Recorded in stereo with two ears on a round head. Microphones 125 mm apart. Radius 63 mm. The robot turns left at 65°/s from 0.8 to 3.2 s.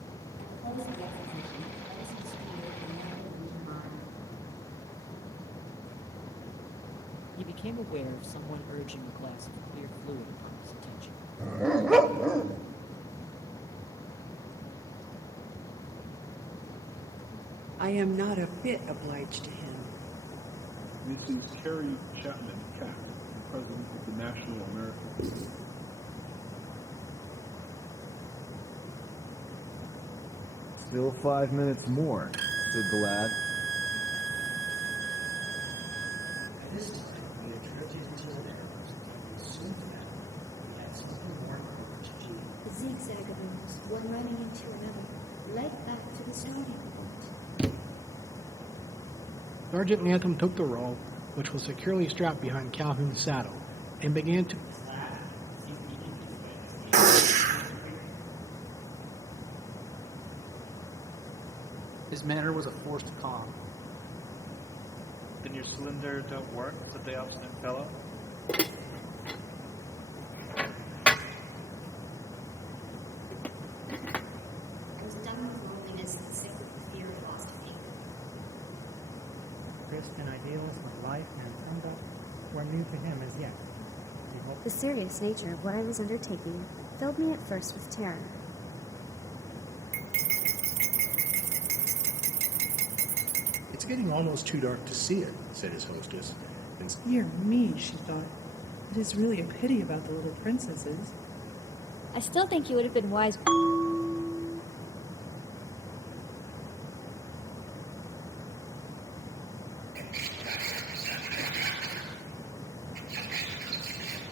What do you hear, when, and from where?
0.4 s a woman speaking: 50° left, 7.5 m; by 4.1 s 105° right, 7.5 m
7.4 s a man speaking: 50° left (ahead or behind), 0.8 m
11.4 s a dog barking: 5° right (ahead or behind), 1.4 m
17.8 s a woman speaking: 60° right (ahead or behind), 1.1 m
21.0 s a man speaking: 15° right (ahead or behind), 1.6 m
25.2 s writing: 70° right (ahead or behind), 7.5 m
30.8 s a man speaking: 10° left (ahead or behind), 0.6 m
32.3 s a violin: 85° right, 0.5 m
36.6 s a man speaking: 85° right, 9.5 m
42.6 s a woman speaking: 80° left, 2 m
47.6 s a thud: 5° right (ahead or behind), 0.6 m
49.7 s a man speaking: 10° right (ahead or behind), 0.8 m
54.6 s a man speaking: 55° right (ahead or behind), 6.5 m
56.9 s a gunshot: 50° right (ahead or behind), 1.0 m
62.1 s a man speaking: 30° right (ahead or behind), 1.2 m
65.4 s a man speaking: 10° left (ahead or behind), 1.9 m
68.5 s dishes clattering: 10° left (ahead or behind), 0.9 m
75.0 s a woman speaking: 55° right (ahead or behind), 5 m
79.9 s a man speaking: 60° right (ahead or behind), 0.6 m
84.7 s a woman speaking: 20° left (ahead or behind), 0.6 m
89.9 s cutlery clinking: 50° right (ahead or behind), 0.6 m
93.7 s a man speaking: 60° right (ahead or behind), 1.2 m
97.0 s a woman speaking: 55° left (ahead or behind), 1.3 m
102.1 s a woman speaking: 35° left (ahead or behind), 0.6 m
103.5 s a bell: 10° right (ahead or behind), 1.1 m
110.0 s a squeak: 80° right, 5.5 m